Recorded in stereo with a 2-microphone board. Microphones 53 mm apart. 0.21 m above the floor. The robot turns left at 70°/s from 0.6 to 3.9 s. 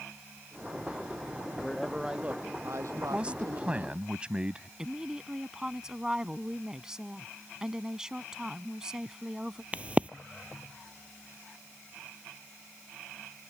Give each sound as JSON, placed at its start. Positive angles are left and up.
{"t": 1.6, "sound": "a man speaking", "azimuth_deg": 20}
{"t": 3.0, "sound": "a man speaking", "side_deg": -20}
{"t": 4.8, "sound": "a woman speaking", "side_deg": -10}
{"t": 9.7, "sound": "a crack", "side_deg": -25}